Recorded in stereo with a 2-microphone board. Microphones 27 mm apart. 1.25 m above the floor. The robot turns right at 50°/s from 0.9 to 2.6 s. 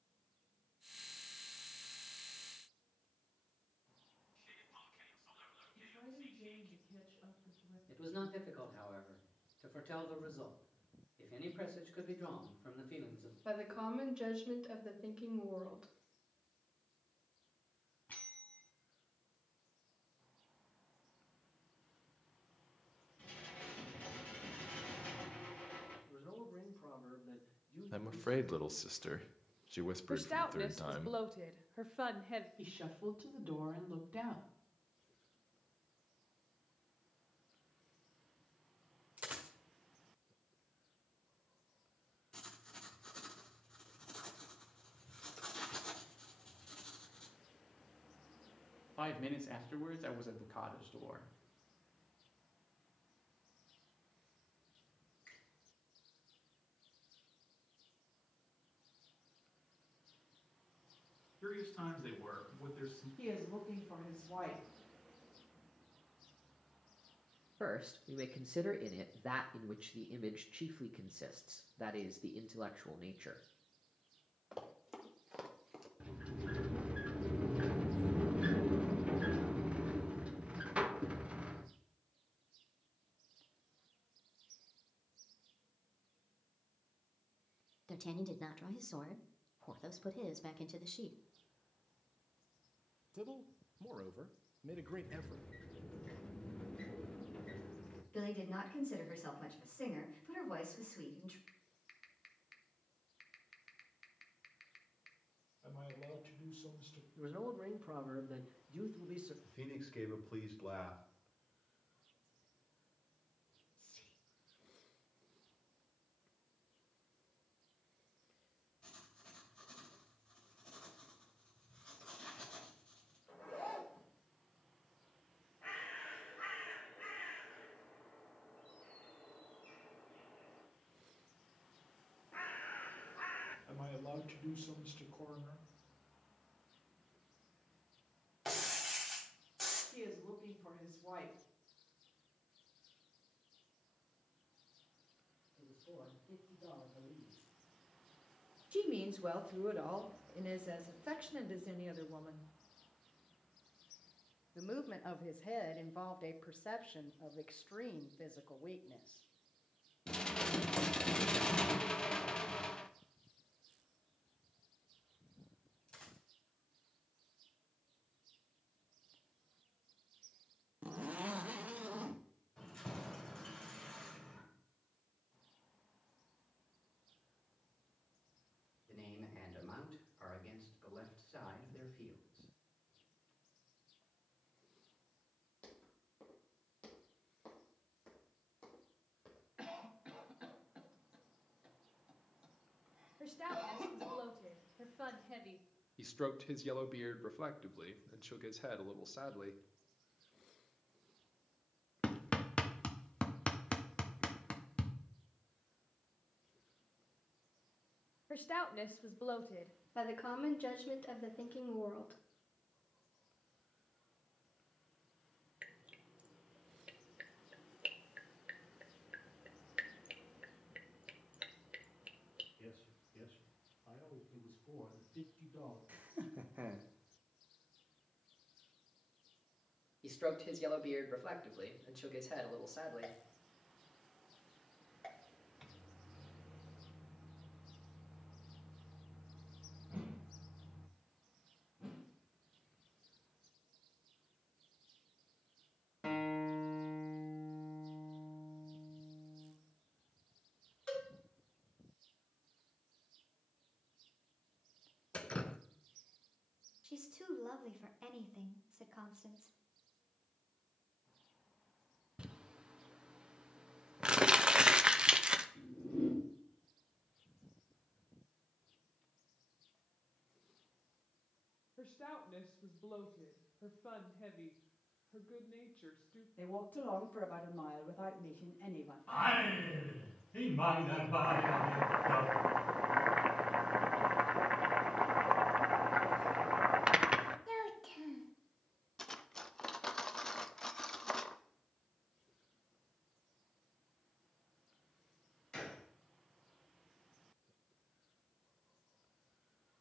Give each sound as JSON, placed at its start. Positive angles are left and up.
{"t": 4.3, "sound": "whispering", "side_deg": 30, "distance_m": 2.0}
{"t": 5.8, "sound": "a woman speaking", "side_deg": 40, "distance_m": 5.0}
{"t": 7.9, "sound": "a man speaking", "side_deg": 55, "distance_m": 3.0}
{"t": 13.4, "sound": "a woman speaking", "side_deg": -30, "distance_m": 1.9}
{"t": 18.1, "sound": "a bell", "side_deg": 75, "distance_m": 3.0}
{"t": 23.2, "sound": "dishes clattering", "side_deg": 65, "distance_m": 4.0}
{"t": 26.1, "sound": "a man speaking", "side_deg": 85, "distance_m": 1.7}
{"t": 27.9, "sound": "a man speaking", "side_deg": 10, "distance_m": 0.6}
{"t": 30.1, "sound": "a woman speaking", "side_deg": -25, "distance_m": 0.6}
{"t": 32.6, "sound": "a woman speaking", "side_deg": -70, "distance_m": 1.4}
{"t": 39.2, "sound": "a dropped coin", "side_deg": -65, "distance_m": 1.7}
{"t": 42.3, "sound": "writing", "side_deg": 25, "distance_m": 1.0}
{"t": 49.0, "sound": "a man speaking", "side_deg": 40, "distance_m": 1.3}
{"t": 55.3, "sound": "a finger snap", "side_deg": 80, "distance_m": 4.5}
{"t": 61.4, "sound": "a man speaking", "side_deg": 40, "distance_m": 5.0}
{"t": 63.2, "sound": "a woman speaking", "side_deg": 40, "distance_m": 1.9}
{"t": 67.6, "sound": "a man speaking", "side_deg": -30, "distance_m": 0.5}
{"t": 74.5, "sound": "running footsteps", "side_deg": -10, "distance_m": 2.0}
{"t": 76.0, "sound": "a sliding door", "side_deg": -50, "distance_m": 0.6}
{"t": 87.9, "sound": "a woman speaking", "side_deg": 15, "distance_m": 0.7}
{"t": 93.1, "sound": "a man speaking", "side_deg": -30, "distance_m": 0.6}
{"t": 94.7, "sound": "a sliding door", "side_deg": 30, "distance_m": 0.8}
{"t": 98.1, "sound": "a woman speaking", "side_deg": 55, "distance_m": 4.5}
{"t": 101.5, "sound": "typing on a keyboard", "side_deg": -10, "distance_m": 0.9}
{"t": 105.6, "sound": "a man speaking", "side_deg": 60, "distance_m": 4.5}
{"t": 107.2, "sound": "a man speaking", "side_deg": -40, "distance_m": 1.0}
{"t": 109.4, "sound": "a man speaking", "side_deg": 30, "distance_m": 1.6}
{"t": 113.8, "sound": "whispering", "side_deg": 40, "distance_m": 1.2}
{"t": 118.8, "sound": "writing", "side_deg": 30, "distance_m": 3.0}
{"t": 123.3, "sound": "a zipper", "side_deg": 85, "distance_m": 3.0}
{"t": 125.6, "sound": "a bird", "side_deg": 65, "distance_m": 2.5}
{"t": 132.3, "sound": "a bird", "side_deg": 80, "distance_m": 0.6}
{"t": 133.7, "sound": "a man speaking", "side_deg": 55, "distance_m": 2.0}
{"t": 138.4, "sound": "breaking glass", "side_deg": 0, "distance_m": 2.0}
{"t": 139.9, "sound": "a woman speaking", "side_deg": 50, "distance_m": 3.5}
{"t": 145.6, "sound": "a man speaking", "side_deg": 65, "distance_m": 4.5}
{"t": 148.7, "sound": "a woman speaking", "side_deg": -45, "distance_m": 1.4}
{"t": 154.6, "sound": "a woman speaking", "side_deg": 45, "distance_m": 0.8}
{"t": 160.1, "sound": "dishes clattering", "side_deg": 25, "distance_m": 0.5}
{"t": 165.9, "sound": "a dropped coin", "side_deg": 30, "distance_m": 3.5}
{"t": 170.8, "sound": "a zipper", "side_deg": -65, "distance_m": 0.6}
{"t": 172.6, "sound": "keys jangling", "side_deg": 25, "distance_m": 3.0}
{"t": 178.9, "sound": "a man speaking", "side_deg": 40, "distance_m": 4.0}
{"t": 185.6, "sound": "footsteps", "side_deg": 55, "distance_m": 3.0}
{"t": 189.6, "sound": "a cough", "side_deg": -30, "distance_m": 1.2}
{"t": 193.2, "sound": "a woman speaking", "side_deg": -25, "distance_m": 1.2}
{"t": 196.0, "sound": "a man speaking", "side_deg": 15, "distance_m": 0.7}
{"t": 202.0, "sound": "hammering", "side_deg": 40, "distance_m": 0.7}
{"t": 208.3, "sound": "a woman speaking", "side_deg": 85, "distance_m": 0.7}
{"t": 209.9, "sound": "a woman speaking", "side_deg": 70, "distance_m": 1.1}
{"t": 215.6, "sound": "dripping", "side_deg": -45, "distance_m": 0.5}
{"t": 222.6, "sound": "a man speaking", "side_deg": 55, "distance_m": 4.5}
{"t": 224.3, "sound": "a man speaking", "side_deg": 85, "distance_m": 4.5}
{"t": 225.9, "sound": "laughter", "side_deg": -70, "distance_m": 0.8}
{"t": 230.0, "sound": "a man speaking", "side_deg": 5, "distance_m": 1.9}
{"t": 233.0, "sound": "a pop", "side_deg": 30, "distance_m": 1.7}
{"t": 235.6, "sound": "a microwave", "side_deg": -5, "distance_m": 0.8}
{"t": 239.9, "sound": "a whoosh", "side_deg": -65, "distance_m": 2.0}
{"t": 241.8, "sound": "a whoosh", "side_deg": -15, "distance_m": 1.6}
{"t": 246.0, "sound": "a guitar", "side_deg": 10, "distance_m": 1.6}
{"t": 250.9, "sound": "a cowbell", "side_deg": 35, "distance_m": 2.0}
{"t": 255.1, "sound": "dripping", "side_deg": 45, "distance_m": 0.5}
{"t": 256.8, "sound": "a woman speaking", "side_deg": -35, "distance_m": 1.2}
{"t": 262.2, "sound": "crumpling", "side_deg": -35, "distance_m": 0.5}
{"t": 265.6, "sound": "a whoosh", "side_deg": 55, "distance_m": 5.5}
{"t": 271.8, "sound": "a woman speaking", "side_deg": 45, "distance_m": 0.8}
{"t": 276.4, "sound": "a woman speaking", "side_deg": 85, "distance_m": 1.8}
{"t": 279.1, "sound": "singing", "side_deg": 60, "distance_m": 3.5}
{"t": 281.2, "sound": "boiling", "side_deg": -25, "distance_m": 0.5}
{"t": 287.5, "sound": "a child speaking", "side_deg": -10, "distance_m": 1.1}
{"t": 289.0, "sound": "cutlery clinking", "side_deg": 25, "distance_m": 0.5}
{"t": 295.5, "sound": "a gunshot", "side_deg": 25, "distance_m": 3.0}